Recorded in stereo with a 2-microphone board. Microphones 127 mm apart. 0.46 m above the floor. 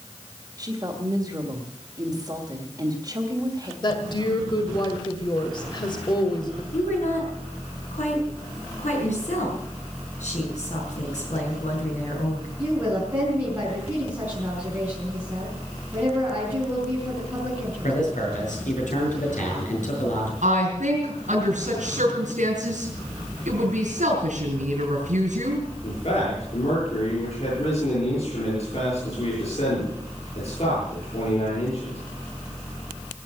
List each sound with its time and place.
0.6 s a woman speaking: 30° right (ahead or behind), 2.0 m
3.8 s a woman speaking: 40° left (ahead or behind), 1.7 m
6.7 s a woman speaking: 65° left (ahead or behind), 6.5 m
12.6 s a woman speaking: 15° right (ahead or behind), 4.5 m
17.8 s a man speaking: 80° left, 7 m
20.4 s a woman speaking: 80° right, 4.5 m
25.8 s a man speaking: 55° left (ahead or behind), 8 m